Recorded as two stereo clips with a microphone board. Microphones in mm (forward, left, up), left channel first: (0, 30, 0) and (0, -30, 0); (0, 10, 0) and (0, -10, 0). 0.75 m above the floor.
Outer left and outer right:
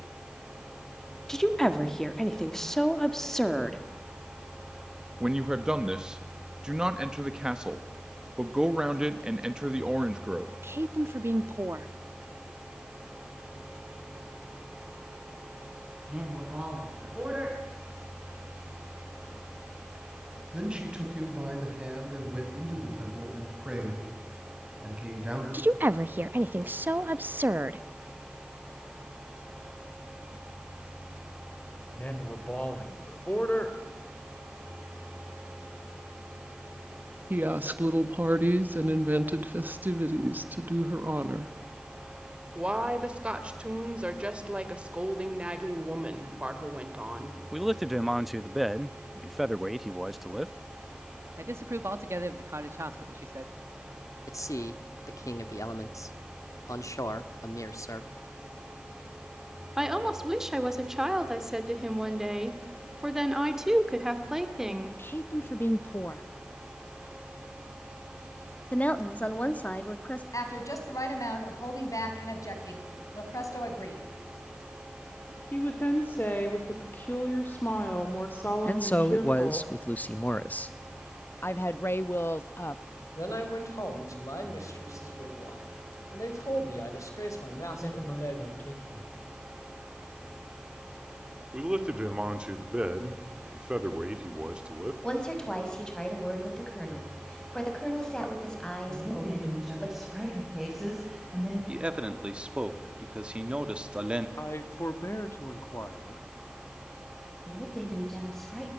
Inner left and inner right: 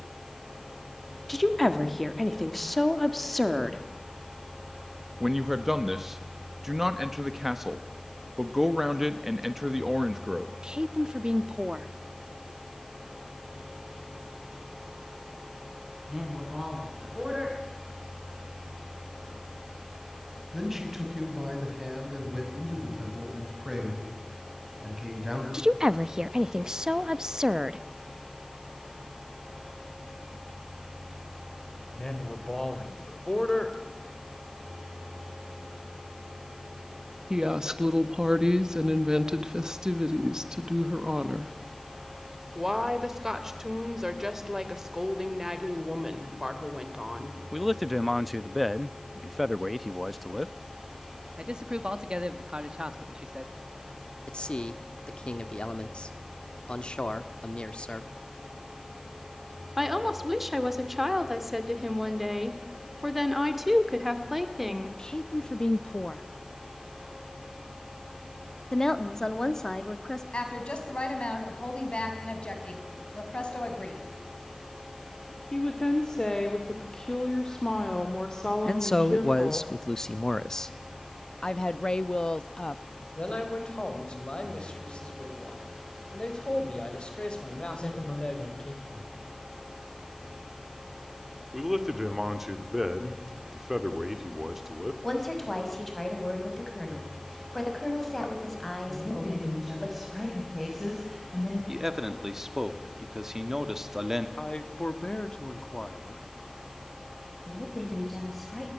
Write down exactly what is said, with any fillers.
Did you ever hear anything so absurd? When you have done this, do not enter the castle, but go round it and enter the orange grove. I hate them for being poor. Men were wrong. Order! Then she took him by the hand and went into the temple and prayed, and came down. Did you ever hear anything so absurd? Men were bawling. Order! He asked little parties and invented festivities to do her honor. Why, the Scotch tunes are just like a scolding, nagging woman, Barker went on. We lifted him onto the bed. Featherweight he was to lift. I disapprove altogether of the cottage hospital, she said. At sea, the king of the elements. On shore, a mere serf. I almost wish I was a child, I said to him one day, for then I too could have playthings. I hate them for being poor. The mountains on one side were crest. After just the right amount of holding back and objecting, Professor agreed. He would then say, with a peculiar smile, more solemn and so it was with Lucy Morris. I've had Ray Will up. Then I went home to my mistress, and they told me I disgraced my mountain and led them to. We lifted him onto the bed. Featherweight he was to lift. Once or twice he tried a word with the colonel, for the colonel sat with his eyes open, like sprightly faces, and then he evidently spoke because he noticed the length. I forbear to inquire. He looked into each other's frightened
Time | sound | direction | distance
1.3 | a woman speaking | 5° left (ahead or behind) | 1.8 m
5.2 | a man speaking | 15° right (ahead or behind) | 1.1 m
10.6 | a woman speaking | 50° right (ahead or behind) | 1.0 m
16.1 | a man speaking | 20° right (ahead or behind) | 7.5 m
20.5 | a man speaking | 15° right (ahead or behind) | 5.5 m
25.5 | a woman speaking | 35° right (ahead or behind) | 0.8 m
31.9 | a man speaking | 30° left (ahead or behind) | 3 m
37.3 | a woman speaking | 35° right (ahead or behind) | 1.2 m
42.5 | a woman speaking | 20° right (ahead or behind) | 2.5 m
47.5 | a man speaking | 5° right (ahead or behind) | 0.6 m
51.4 | a man speaking | 50° right (ahead or behind) | 1.5 m
54.3 | a man speaking | 65° left (ahead or behind) | 1.5 m
59.8 | a woman speaking | 10° right (ahead or behind) | 2.5 m
65.0 | a woman speaking | 40° left (ahead or behind) | 0.9 m
68.7 | a woman speaking | 25° left (ahead or behind) | 1.8 m
70.3 | a woman speaking | 75° left (ahead or behind) | 5 m
75.5 | a woman speaking | 35° left (ahead or behind) | 2 m
78.7 | a man speaking | 30° left (ahead or behind) | 0.5 m
81.4 | a woman speaking | 45° left (ahead or behind) | 0.6 m
83.2 | a man speaking | 65° left (ahead or behind) | 4.5 m
87.8 | a man speaking | 35° left (ahead or behind) | 3 m
91.5 | a man speaking | 15° right (ahead or behind) | 2 m
95.0 | a woman speaking | 10° left (ahead or behind) | 5.5 m
98.9 | a woman speaking | 5° right (ahead or behind) | 4.5 m
101.7 | a man speaking | 20° right (ahead or behind) | 1.7 m
104.4 | a man speaking | 50° left (ahead or behind) | 1.6 m
107.5 | a woman speaking | 10° left (ahead or behind) | 4 m